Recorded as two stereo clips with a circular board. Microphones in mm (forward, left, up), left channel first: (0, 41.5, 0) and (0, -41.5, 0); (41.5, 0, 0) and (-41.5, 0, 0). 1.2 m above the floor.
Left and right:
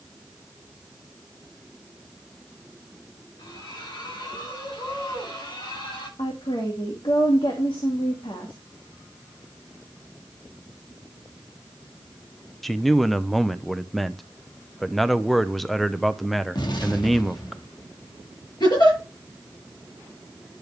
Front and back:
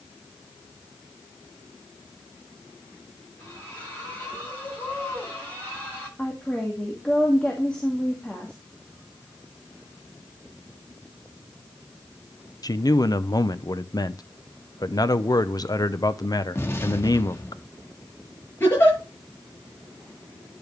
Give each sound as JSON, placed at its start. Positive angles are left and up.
{"t": 3.4, "sound": "a splash", "azimuth_deg": 65, "distance_m": 8.0}
{"t": 6.2, "sound": "a woman speaking", "azimuth_deg": 80, "distance_m": 2.0}
{"t": 12.6, "sound": "a man speaking", "azimuth_deg": 0, "distance_m": 0.7}
{"t": 16.6, "sound": "an explosion", "azimuth_deg": 60, "distance_m": 1.6}
{"t": 18.6, "sound": "a giggle", "azimuth_deg": 65, "distance_m": 7.5}